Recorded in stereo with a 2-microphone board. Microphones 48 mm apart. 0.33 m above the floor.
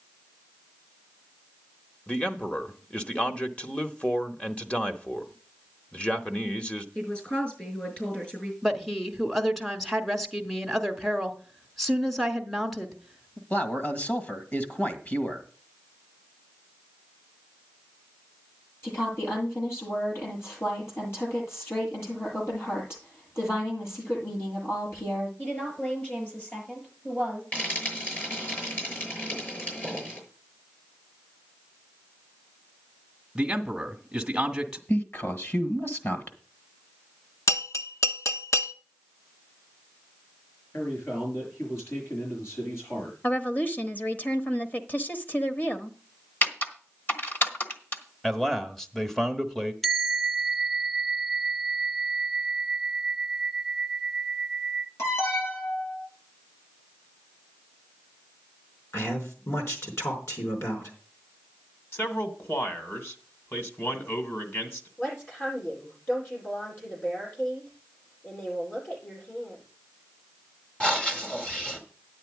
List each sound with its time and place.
2.1 s a man speaking: 25° left (ahead or behind), 0.9 m
7.0 s a woman speaking: 25° left (ahead or behind), 5.5 m
8.6 s a woman speaking: centre (ahead or behind), 1.4 m
13.5 s a man speaking: 35° left (ahead or behind), 1.7 m
18.8 s a woman speaking: 55° left (ahead or behind), 10 m
25.4 s a woman speaking: 40° left (ahead or behind), 8 m
27.5 s frying: 40° left (ahead or behind), 7 m
33.4 s a man speaking: 10° right (ahead or behind), 1.3 m
34.9 s a man speaking: 50° left (ahead or behind), 1.6 m
37.5 s a bell: 85° left, 1.0 m
40.7 s a man speaking: 60° left (ahead or behind), 6 m
43.2 s a woman speaking: 40° left (ahead or behind), 1.1 m
46.4 s typing on a keyboard: 45° left (ahead or behind), 1.4 m
48.2 s a man speaking: 5° left (ahead or behind), 1.1 m
49.8 s a bell: centre (ahead or behind), 0.7 m
55.0 s an alarm: 65° left (ahead or behind), 8.5 m
58.9 s a man speaking: 75° left (ahead or behind), 4.5 m
61.9 s a man speaking: 60° left (ahead or behind), 2 m
65.0 s a woman speaking: 50° left (ahead or behind), 9 m
70.8 s breathing: 20° left (ahead or behind), 1.7 m